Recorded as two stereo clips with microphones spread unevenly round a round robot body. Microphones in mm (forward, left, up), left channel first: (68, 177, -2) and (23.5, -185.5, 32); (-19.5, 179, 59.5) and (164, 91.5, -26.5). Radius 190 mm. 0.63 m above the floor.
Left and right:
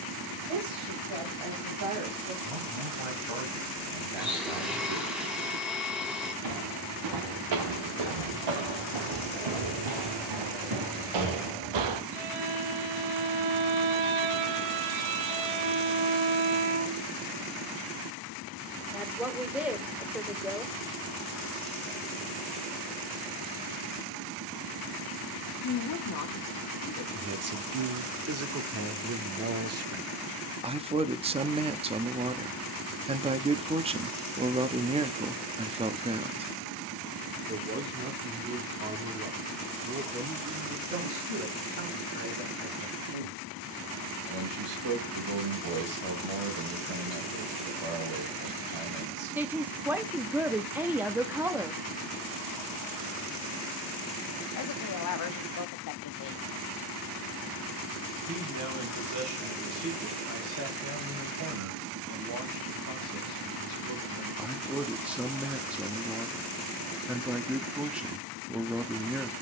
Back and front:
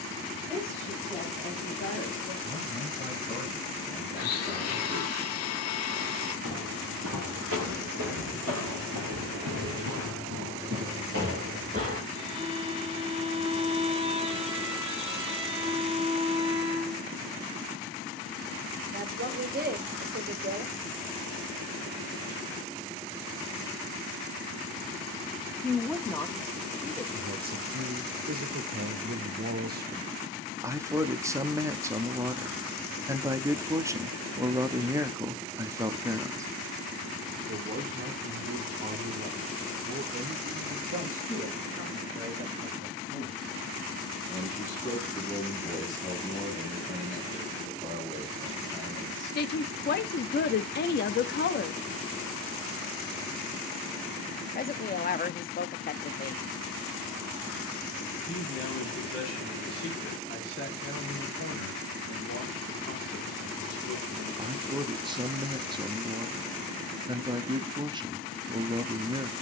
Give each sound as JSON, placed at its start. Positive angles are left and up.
{"t": 0.5, "sound": "a woman speaking", "azimuth_deg": -110, "distance_m": 3.5}
{"t": 2.4, "sound": "a man speaking", "azimuth_deg": -125, "distance_m": 3.5}
{"t": 4.2, "sound": "a blender", "azimuth_deg": 170, "distance_m": 1.4}
{"t": 6.4, "sound": "footsteps", "azimuth_deg": -70, "distance_m": 4.5}
{"t": 12.1, "sound": "a violin", "azimuth_deg": -110, "distance_m": 4.0}
{"t": 18.9, "sound": "a woman speaking", "azimuth_deg": -10, "distance_m": 2.5}
{"t": 25.6, "sound": "a woman speaking", "azimuth_deg": 55, "distance_m": 1.3}
{"t": 27.1, "sound": "a man speaking", "azimuth_deg": -45, "distance_m": 1.4}
{"t": 30.6, "sound": "a man speaking", "azimuth_deg": -25, "distance_m": 0.7}
{"t": 37.5, "sound": "a man speaking", "azimuth_deg": -35, "distance_m": 1.7}
{"t": 40.9, "sound": "a man speaking", "azimuth_deg": -130, "distance_m": 6.0}
{"t": 44.3, "sound": "a man speaking", "azimuth_deg": -120, "distance_m": 5.0}
{"t": 49.4, "sound": "a woman speaking", "azimuth_deg": 170, "distance_m": 0.5}
{"t": 54.5, "sound": "a woman speaking", "azimuth_deg": 95, "distance_m": 0.8}
{"t": 58.3, "sound": "a man speaking", "azimuth_deg": -150, "distance_m": 3.5}
{"t": 64.4, "sound": "a man speaking", "azimuth_deg": -5, "distance_m": 0.8}